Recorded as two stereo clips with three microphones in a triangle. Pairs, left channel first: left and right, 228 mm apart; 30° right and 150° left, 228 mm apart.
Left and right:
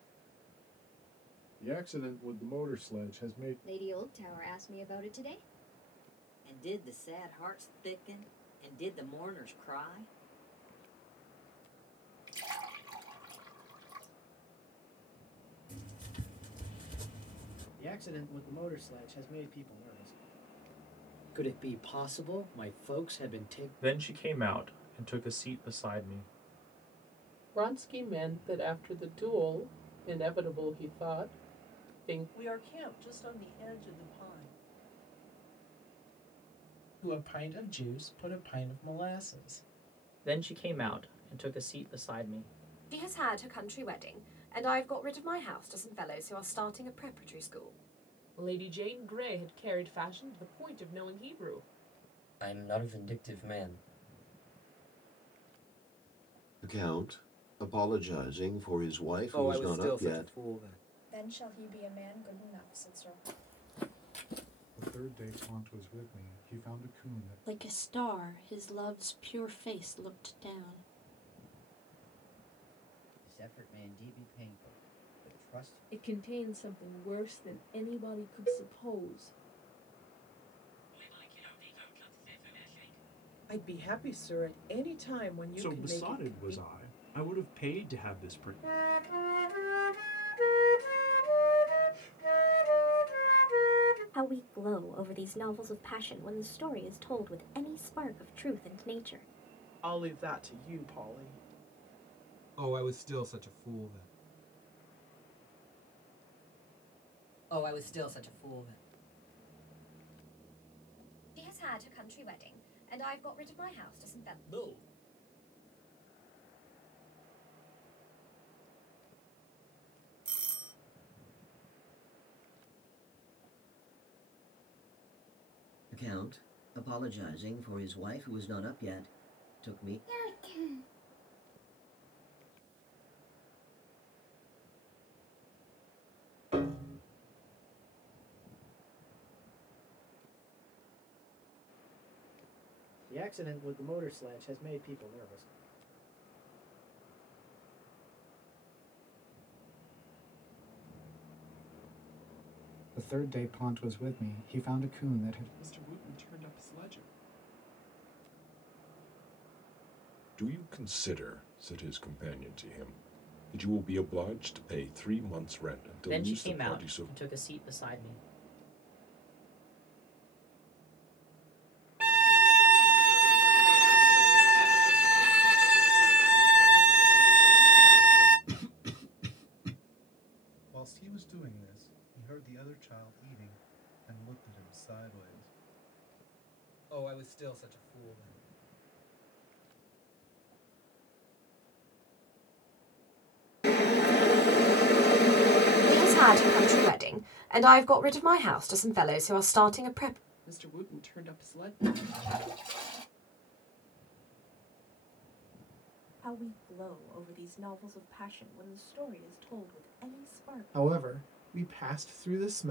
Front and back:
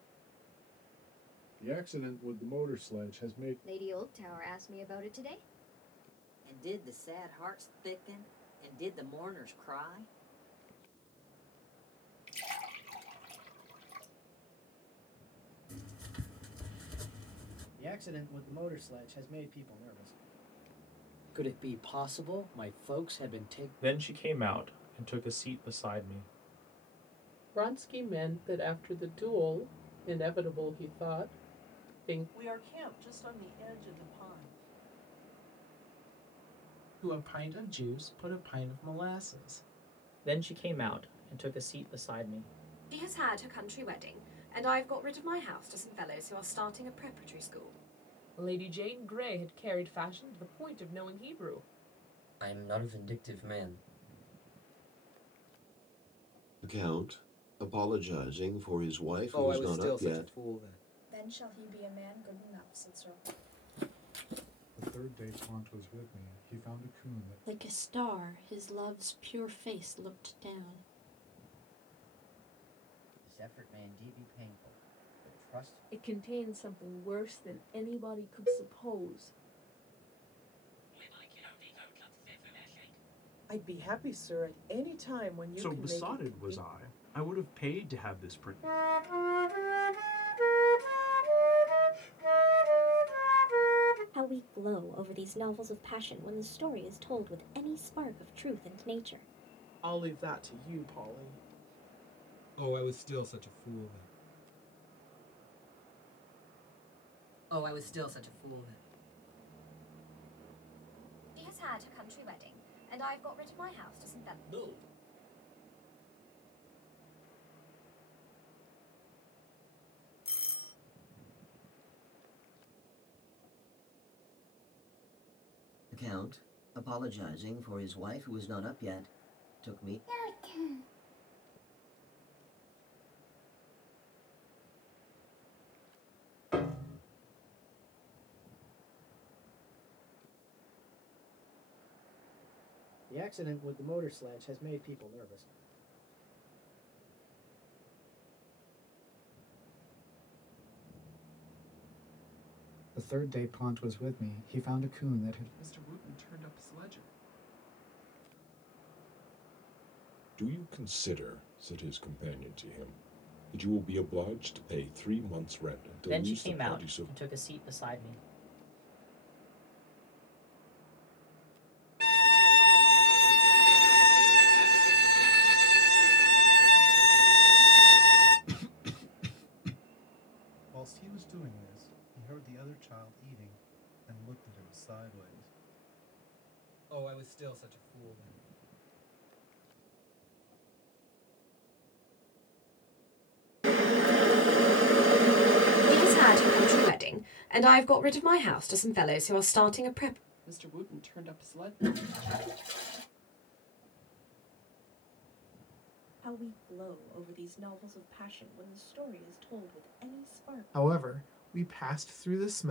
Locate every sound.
1.6 s a man speaking: 125° left, 1.1 m; by 3.5 s 155° right, 1.4 m
3.6 s a woman speaking: 75° left, 1.1 m
6.5 s a man speaking: 95° left, 1.2 m
12.3 s a splash: 155° right, 1.2 m
15.7 s writing: 145° left, 1.9 m
17.8 s a man speaking: 115° left, 1.3 m
21.4 s a man speaking: 100° left, 1.0 m
23.8 s a man speaking: 175° right, 1.5 m
27.6 s a woman speaking: 145° right, 1.8 m
32.3 s a woman speaking: 135° left, 2.5 m
37.0 s a woman speaking: 135° left, 2.5 m
40.2 s a man speaking: 170° right, 1.2 m
42.9 s a woman speaking: 170° left, 1.4 m
48.4 s a woman speaking: 135° right, 0.9 m
52.4 s a man speaking: 135° left, 2.5 m
56.6 s a man speaking: 130° left, 1.0 m
59.3 s a man speaking: 20° left, 0.8 m
61.1 s a woman speaking: 135° left, 2.5 m
63.2 s footsteps: 160° right, 1.2 m; by 65.5 s 80° left, 1.7 m
64.8 s a man speaking: 155° right, 1.2 m
67.5 s a woman speaking: 125° left, 1.1 m
73.2 s a man speaking: 135° left, 2.5 m
75.9 s a woman speaking: 55° left, 1.0 m
78.5 s a cowbell: 120° left, 1.1 m
80.9 s whispering: 125° left, 2.0 m
83.5 s a woman speaking: 80° left, 1.2 m
85.6 s a woman speaking: 55° left, 1.2 m
88.6 s a flute: 125° left, 2.0 m
94.1 s a woman speaking: 165° left, 0.9 m
99.8 s a woman speaking: 170° right, 1.0 m
102.6 s a man speaking: 20° right, 1.1 m
107.5 s a man speaking: 140° left, 2 m
111.4 s a woman speaking: 135° left, 2.5 m
114.5 s a man speaking: 165° left, 1.6 m
120.2 s a doorbell: 15° right, 1.4 m
125.9 s a man speaking: 80° left, 1.9 m
130.1 s a child speaking: 65° left, 1.1 m
136.5 s a piano: 120° right, 0.9 m
143.1 s a man speaking: 160° right, 0.8 m
152.9 s a man speaking: 160° right, 1.3 m
155.6 s a woman speaking: 140° left, 2.5 m
160.4 s a man speaking: 175° right, 0.9 m
166.1 s a man speaking: 115° left, 1.7 m
172.0 s a violin: 170° right, 0.7 m
178.5 s a cough: 120° right, 1.1 m
180.7 s a man speaking: 105° left, 1.9 m
186.9 s a man speaking: 115° left, 2 m
193.6 s boiling: 130° left, 0.7 m
195.9 s a woman speaking: 25° right, 1.1 m
200.5 s a woman speaking: 110° left, 1.2 m
201.8 s a toilet flushing: 150° right, 1.8 m
206.2 s a woman speaking: 165° right, 1.6 m
210.7 s a man speaking: 120° right, 1.0 m